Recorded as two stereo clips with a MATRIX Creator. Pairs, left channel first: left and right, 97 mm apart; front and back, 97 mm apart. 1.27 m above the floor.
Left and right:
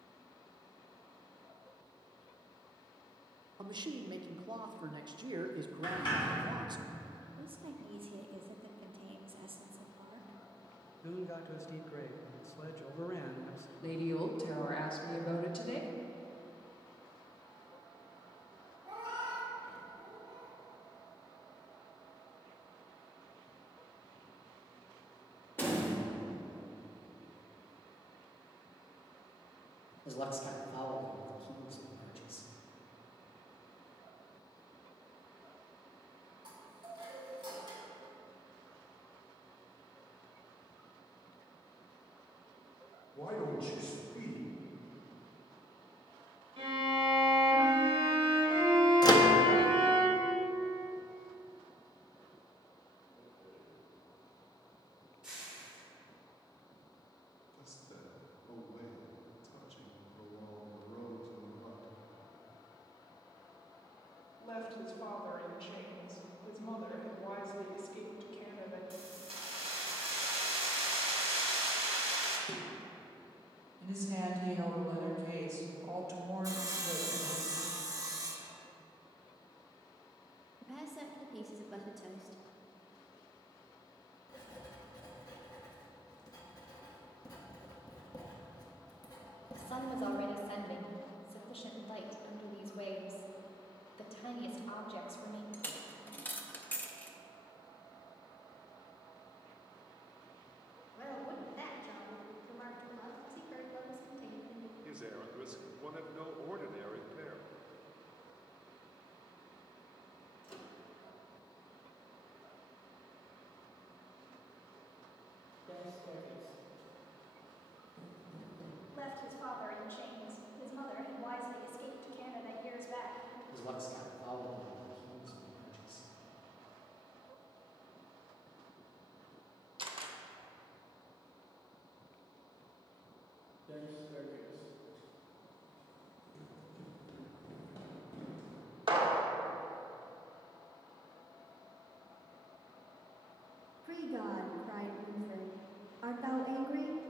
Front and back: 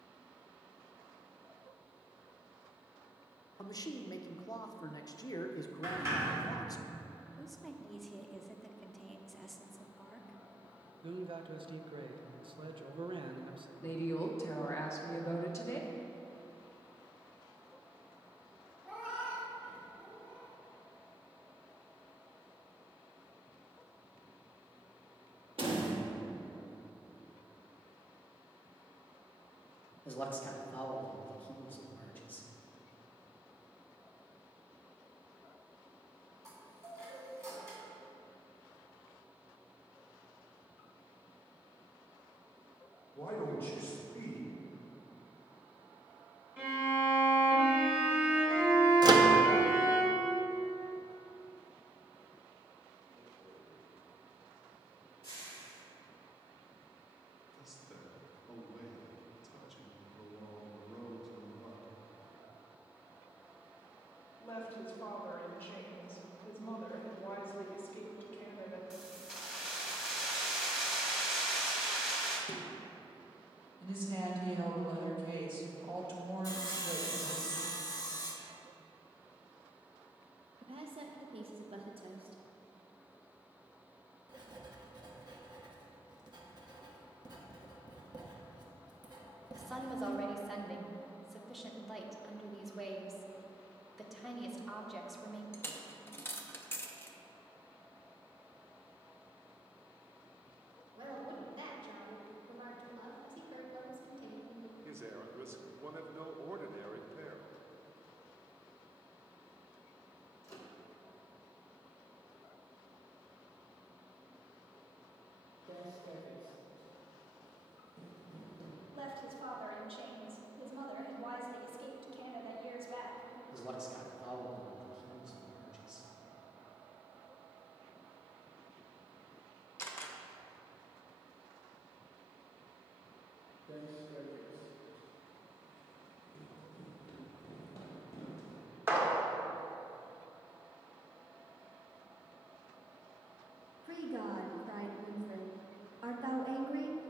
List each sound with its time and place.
3.6 s a man speaking: 50° right, 0.5 m
5.8 s a sliding door: 125° left, 1.6 m
7.4 s a woman speaking: 90° right, 0.7 m
11.0 s a man speaking: 150° left, 0.6 m
13.8 s a woman speaking: 60° left, 1.0 m
18.9 s a cat meowing: 105° right, 1.5 m
25.6 s a door slam: 155° left, 1.5 m
30.1 s a man speaking: 70° left, 1.1 m
36.4 s a chime: 125° right, 2.5 m
43.1 s a man speaking: 65° left, 1.9 m
46.6 s a violin: 115° right, 2.5 m
49.0 s a microwave: 135° left, 0.7 m
53.2 s a rattle: 170° right, 2.5 m
57.5 s a man speaking: 90° left, 1.6 m
64.4 s a woman speaking: 70° left, 1.4 m
68.9 s keys jangling: 100° right, 1.6 m
72.5 s a thud: 20° left, 1.4 m
73.8 s a woman speaking: 150° right, 1.8 m
76.4 s sawing: 40° right, 0.7 m
80.6 s a woman speaking: straight behind, 0.6 m
84.3 s writing: 135° left, 1.2 m
89.5 s a woman speaking: 90° left, 1.1 m
95.5 s a dropped coin: 40° left, 0.6 m
101.0 s a woman speaking: 155° left, 1.5 m
104.8 s a man speaking: 155° right, 0.6 m
110.4 s a microwave: 60° left, 1.3 m
115.7 s footsteps: 165° left, 1.6 m; by 118.8 s 165° right, 2.5 m
118.9 s a woman speaking: 155° left, 1.3 m
123.5 s a man speaking: 100° left, 1.6 m
129.8 s a camera shutter: 65° right, 0.7 m
133.7 s footsteps: 150° right, 1.8 m; by 138.6 s 50° left, 3 m
138.9 s a gunshot: 115° right, 1.1 m
143.8 s a woman speaking: 140° right, 1.0 m